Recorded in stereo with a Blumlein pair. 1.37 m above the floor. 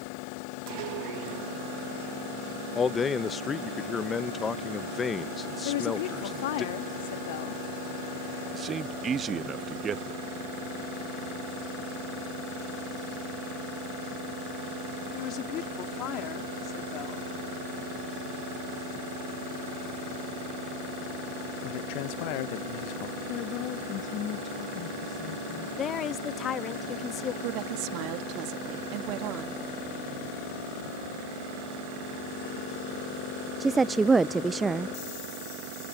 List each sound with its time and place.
2.8 s a man speaking: 15° left
5.7 s a woman speaking: 55° left
8.5 s a man speaking: 25° right
15.1 s a woman speaking: 35° left
21.6 s a man speaking: 45° left
23.2 s a woman speaking: 30° left
25.8 s a woman speaking: 25° left
27.4 s a woman speaking: 40° right
33.6 s a woman speaking: 15° right